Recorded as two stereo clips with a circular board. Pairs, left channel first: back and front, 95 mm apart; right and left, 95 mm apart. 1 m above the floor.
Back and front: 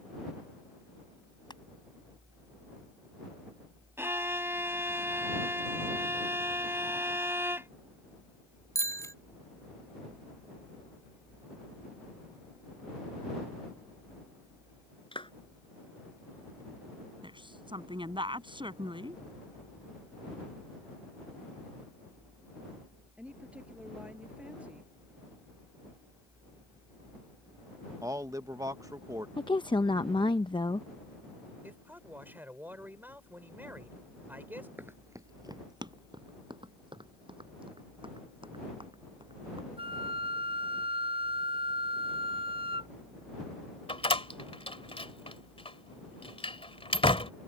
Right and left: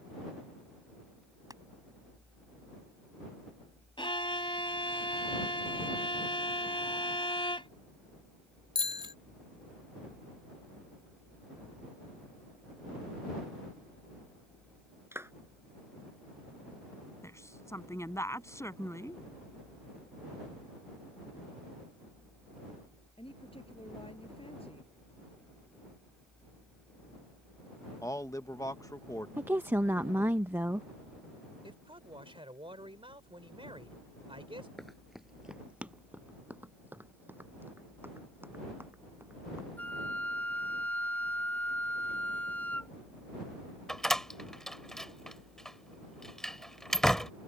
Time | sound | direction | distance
1.5 | crushing | 140° left | ?
4.0 | a violin | 65° right | ?
8.8 | a bicycle bell | 125° left | ?
15.1 | a clap | 155° left | ?
17.2 | a woman speaking | 30° right | ?
23.2 | a woman speaking | 75° right | ?
28.0 | a man speaking | 45° right | ?
29.4 | a woman speaking | 155° left | ?
31.6 | a man speaking | 70° left | ?
34.8 | running footsteps | 15° right | ?
39.8 | a flute | 15° right | ?
43.9 | a door slam | 175° right | ?